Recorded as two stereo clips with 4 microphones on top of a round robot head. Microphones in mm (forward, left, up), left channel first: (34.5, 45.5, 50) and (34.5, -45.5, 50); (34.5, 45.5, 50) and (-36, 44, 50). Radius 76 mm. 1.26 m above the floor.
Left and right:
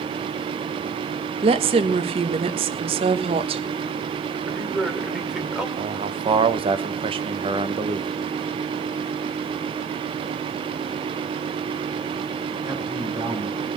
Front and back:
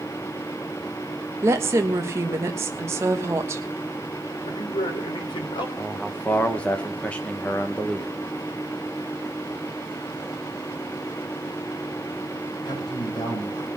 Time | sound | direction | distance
1.4 | a woman speaking | 120° right | 1.4 m
4.5 | a man speaking | 5° right | 4 m
5.8 | a man speaking | 75° right | 1.6 m
12.6 | a man speaking | 40° right | 9 m